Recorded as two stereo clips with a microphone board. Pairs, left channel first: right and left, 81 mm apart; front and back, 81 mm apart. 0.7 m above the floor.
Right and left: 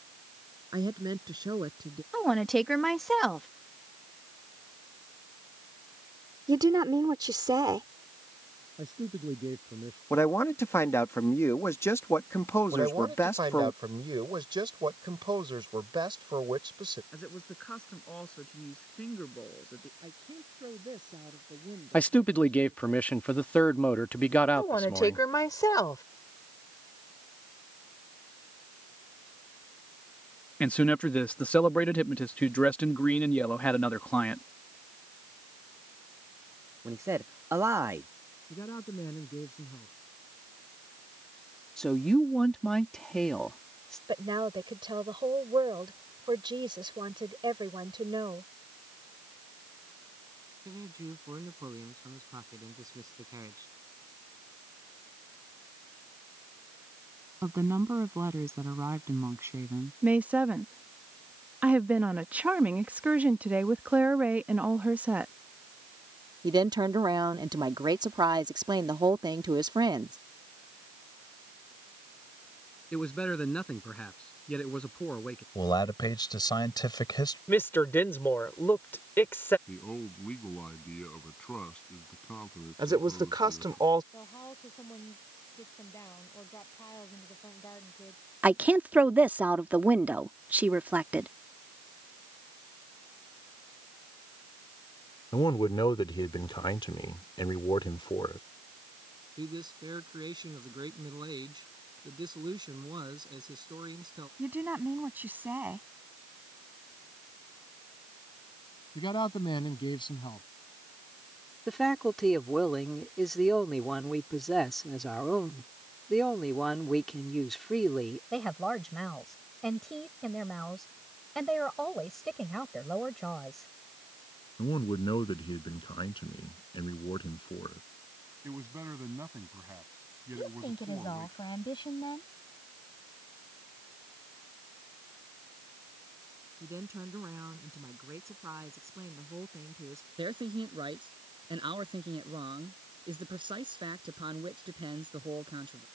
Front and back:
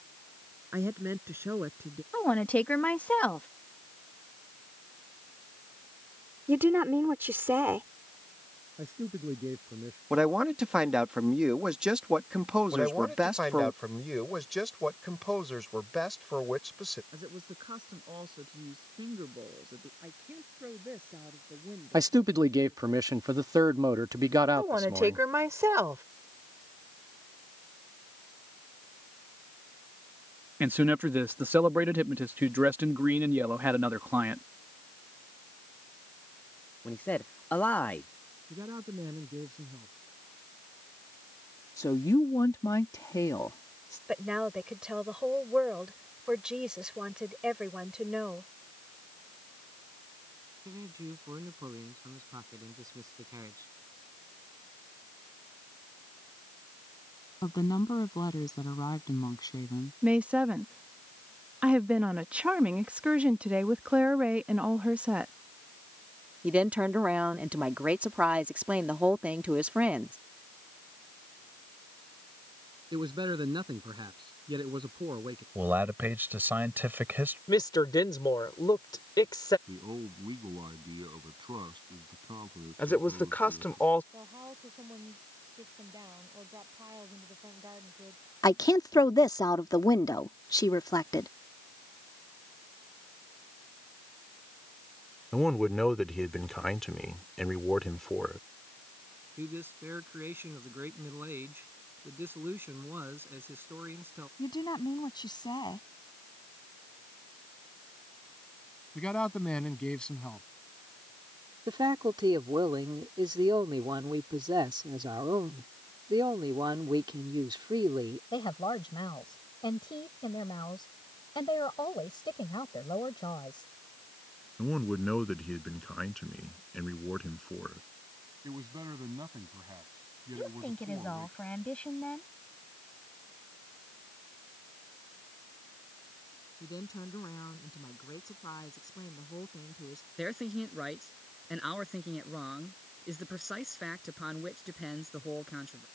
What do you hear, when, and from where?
0.7 s a woman speaking: 120° left
2.1 s a woman speaking: 5° right
6.5 s a woman speaking: 115° left
8.8 s a man speaking: 125° left
10.1 s a man speaking: 110° right
12.7 s a man speaking: 90° left
17.1 s a woman speaking: 165° right
20.0 s a woman speaking: 115° left
21.9 s a man speaking: 155° right
24.6 s a woman speaking: 130° right
30.6 s a man speaking: 145° right
36.9 s a man speaking: 55° left
38.5 s a man speaking: 140° right
41.8 s a woman speaking: 10° right
44.1 s a woman speaking: 100° left
50.6 s a man speaking: 135° left
57.4 s a woman speaking: 35° left
60.0 s a woman speaking: 130° left
66.4 s a woman speaking: 105° left
72.9 s a man speaking: 165° right
75.5 s a man speaking: 115° right
77.5 s a woman speaking: 25° right
79.7 s a man speaking: 165° right
82.8 s a woman speaking: 65° left
84.1 s a woman speaking: 140° right
88.4 s a woman speaking: 25° left
95.3 s a man speaking: 85° right
99.4 s a man speaking: 115° left
104.4 s a woman speaking: 25° left
109.0 s a man speaking: 80° right
111.7 s a man speaking: 175° right
118.3 s a woman speaking: 5° right
124.6 s a man speaking: 85° right
128.4 s a man speaking: 145° left
130.3 s a woman speaking: 75° right
136.6 s a woman speaking: 40° left
140.2 s a man speaking: 90° left